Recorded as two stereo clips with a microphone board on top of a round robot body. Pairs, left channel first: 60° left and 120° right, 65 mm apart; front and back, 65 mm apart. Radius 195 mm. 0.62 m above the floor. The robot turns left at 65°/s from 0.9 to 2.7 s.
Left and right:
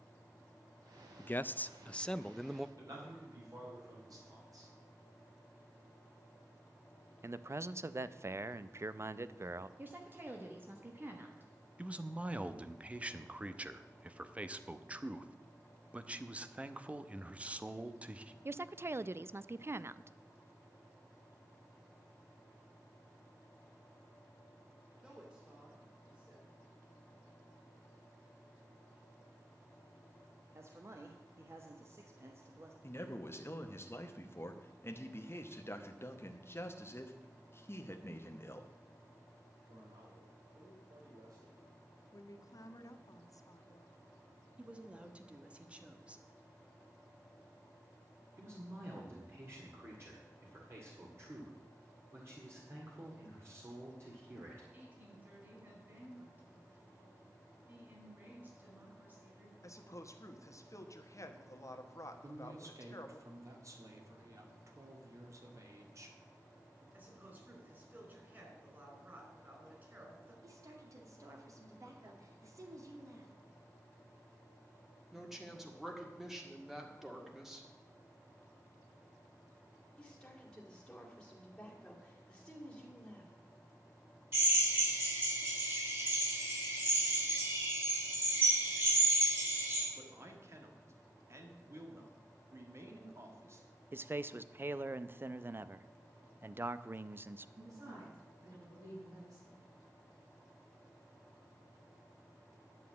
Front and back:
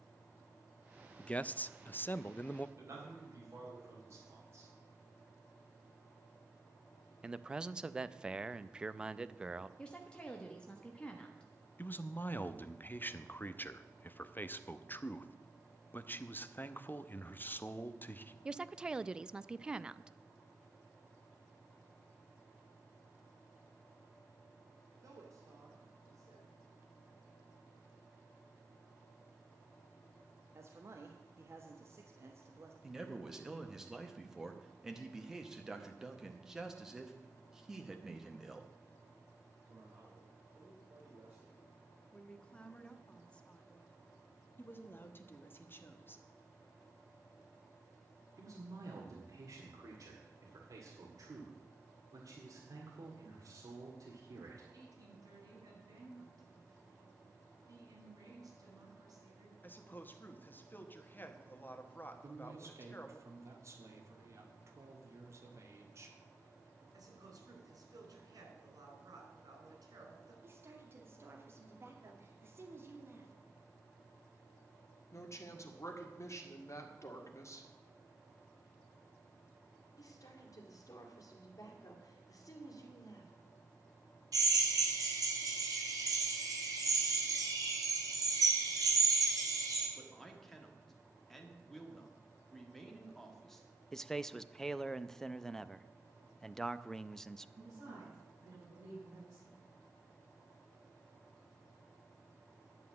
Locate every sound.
1.2 s a man speaking: 60° left, 0.5 m; by 2.7 s 40° right, 0.5 m
2.8 s a man speaking: 140° right, 5 m
7.2 s a man speaking: 110° right, 0.7 m
9.8 s a woman speaking: 70° right, 1.3 m
11.8 s a man speaking: 55° right, 0.8 m
18.4 s a woman speaking: 110° right, 0.6 m
25.0 s a man speaking: 170° left, 2.5 m
30.6 s a man speaking: 150° right, 1.2 m
32.8 s a man speaking: 100° left, 1.0 m
39.7 s a man speaking: 125° right, 3 m
42.1 s a woman speaking: 75° left, 1.2 m
44.6 s a woman speaking: 50° right, 1.4 m
48.4 s a man speaking: 165° right, 1.9 m
54.7 s a woman speaking: 175° right, 4.5 m
59.6 s a man speaking: 50° left, 1.4 m
62.2 s a man speaking: 145° right, 2.5 m
66.9 s a man speaking: 175° right, 4.5 m
70.4 s a woman speaking: 135° right, 2.5 m
75.1 s a woman speaking: 35° right, 2.0 m
80.0 s a woman speaking: 20° right, 2.5 m
84.3 s a drill: 165° right, 4.5 m
90.0 s a man speaking: 85° right, 2.5 m
93.9 s a man speaking: 80° right, 0.7 m
97.6 s a woman speaking: 150° right, 6.5 m